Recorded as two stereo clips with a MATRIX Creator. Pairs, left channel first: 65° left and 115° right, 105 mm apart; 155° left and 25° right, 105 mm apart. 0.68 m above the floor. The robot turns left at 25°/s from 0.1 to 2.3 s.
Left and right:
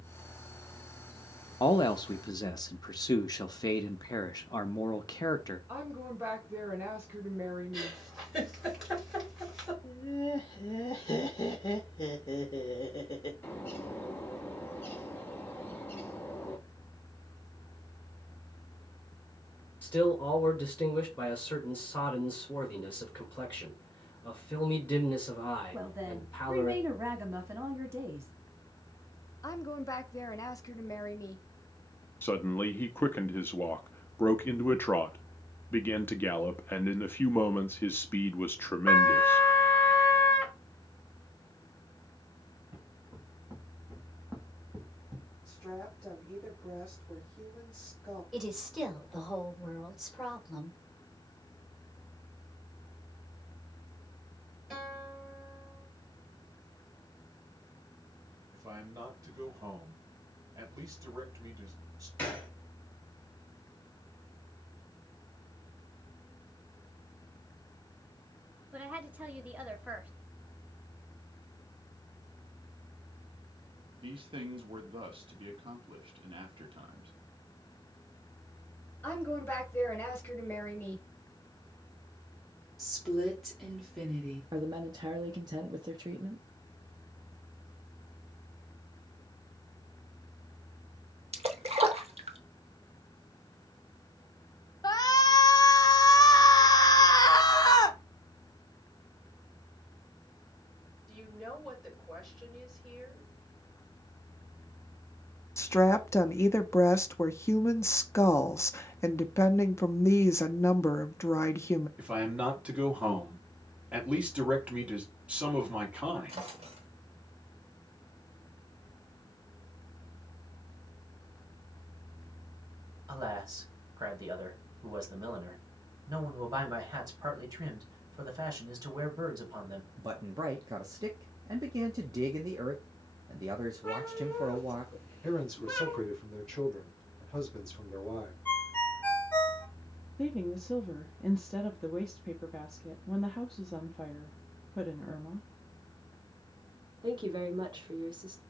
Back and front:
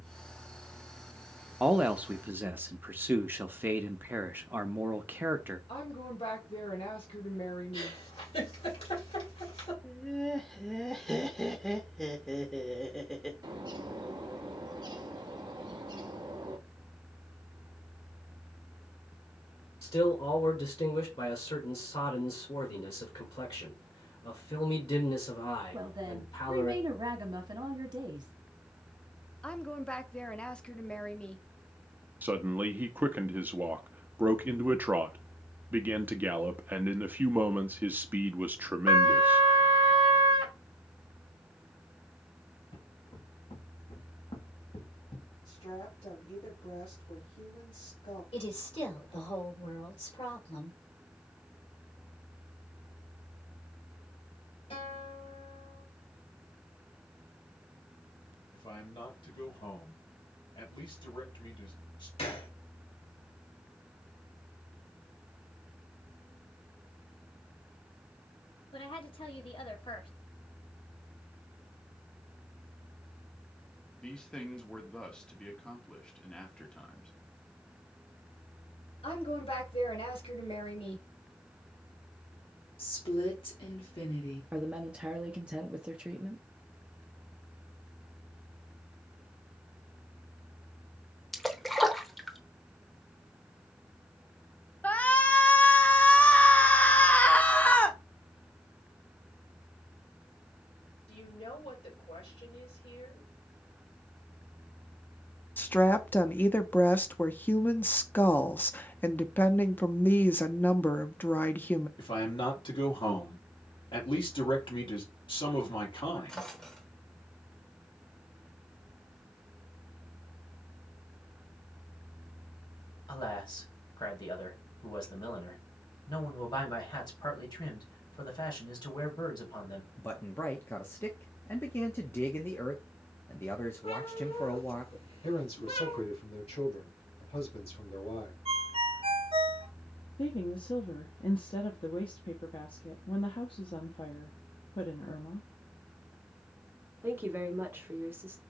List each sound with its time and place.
1.6 s a man speaking: 55° left, 0.6 m; by 5.6 s 40° left, 0.6 m
5.7 s a woman speaking: straight behind, 1.3 m
7.7 s a giggle: 160° left, 3 m
9.8 s laughter: 75° left, 0.8 m
13.4 s a bird: 5° left, 0.7 m
19.8 s a man speaking: 140° left, 1.5 m
25.7 s a woman speaking: 55° right, 1.2 m
29.4 s a woman speaking: 80° left, 0.6 m
32.2 s a man speaking: 25° left, 0.6 m
38.9 s a trumpet: 5° right, 1.0 m
42.5 s footsteps: 175° right, 3 m; by 45.3 s 165° left, 1.3 m
45.5 s a woman speaking: 140° left, 2 m
48.3 s a woman speaking: 160° left, 3 m
54.7 s a guitar: 155° left, 3.5 m
58.5 s a man speaking: 165° right, 2 m
62.2 s a gunshot: 140° left, 2 m
68.7 s a woman speaking: 175° left, 1.2 m
74.0 s a man speaking: 125° right, 1.2 m
79.0 s a woman speaking: 135° left, 3 m
82.8 s a woman speaking: 155° left, 1.7 m
84.5 s a man speaking: 95° right, 0.8 m
91.3 s a splash: 115° right, 0.8 m
94.8 s a shout: 90° left, 0.7 m
101.1 s a woman speaking: 160° left, 3 m
105.6 s a woman speaking: 100° left, 0.6 m
112.0 s a man speaking: 170° left, 1.6 m
116.3 s a drawer: 120° right, 1.4 m
123.1 s a man speaking: 165° right, 2 m
130.0 s a man speaking: 145° right, 0.7 m
133.8 s a cat meowing: 140° left, 3 m
135.2 s a man speaking: 150° left, 2.5 m
138.4 s a ringtone: 5° right, 0.7 m
140.2 s a woman speaking: 155° left, 0.7 m
147.0 s a woman speaking: 85° right, 1.1 m